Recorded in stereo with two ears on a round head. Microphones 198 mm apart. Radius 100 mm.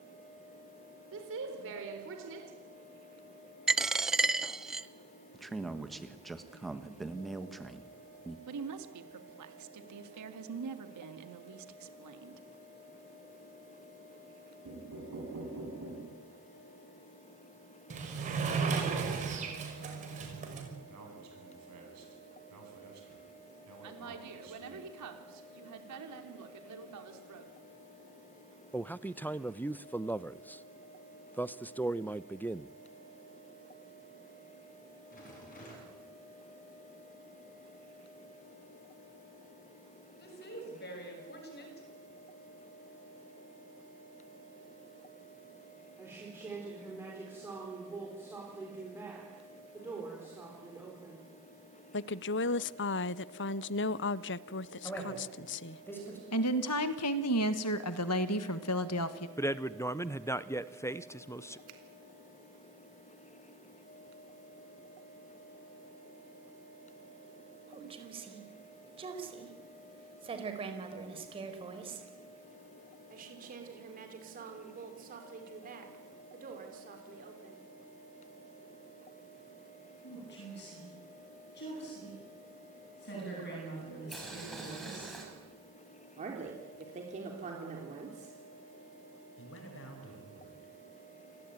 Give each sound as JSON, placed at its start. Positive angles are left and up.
{"t": 1.1, "sound": "a woman speaking", "side_deg": -55, "distance_m": 4.0}
{"t": 3.7, "sound": "a dropped coin", "side_deg": 0, "distance_m": 0.7}
{"t": 5.3, "sound": "a man speaking", "side_deg": 0, "distance_m": 1.6}
{"t": 8.5, "sound": "a woman speaking", "side_deg": -80, "distance_m": 2.5}
{"t": 14.7, "sound": "knocking", "side_deg": -70, "distance_m": 9.0}
{"t": 17.9, "sound": "a sliding door", "side_deg": -35, "distance_m": 6.0}
{"t": 20.9, "sound": "a man speaking", "side_deg": -85, "distance_m": 9.0}
{"t": 23.8, "sound": "a woman speaking", "side_deg": -80, "distance_m": 4.5}
{"t": 28.7, "sound": "a man speaking", "side_deg": 10, "distance_m": 0.6}
{"t": 35.1, "sound": "a rattle", "side_deg": 35, "distance_m": 8.0}
{"t": 40.2, "sound": "a woman speaking", "side_deg": 50, "distance_m": 7.0}
{"t": 46.0, "sound": "a woman speaking", "side_deg": -10, "distance_m": 5.0}
{"t": 51.9, "sound": "a woman speaking", "side_deg": 50, "distance_m": 0.5}
{"t": 54.8, "sound": "a man speaking", "side_deg": 10, "distance_m": 6.5}
{"t": 56.3, "sound": "a woman speaking", "side_deg": 70, "distance_m": 1.5}
{"t": 59.4, "sound": "a man speaking", "side_deg": 10, "distance_m": 0.8}
{"t": 61.7, "sound": "a finger snap", "side_deg": -85, "distance_m": 3.0}
{"t": 67.7, "sound": "a woman speaking", "side_deg": -25, "distance_m": 4.5}
{"t": 73.1, "sound": "a woman speaking", "side_deg": -40, "distance_m": 4.5}
{"t": 80.0, "sound": "a woman speaking", "side_deg": 50, "distance_m": 10.0}
{"t": 84.1, "sound": "boiling", "side_deg": 0, "distance_m": 7.0}
{"t": 86.2, "sound": "a woman speaking", "side_deg": -30, "distance_m": 3.0}
{"t": 89.4, "sound": "a man speaking", "side_deg": 60, "distance_m": 7.5}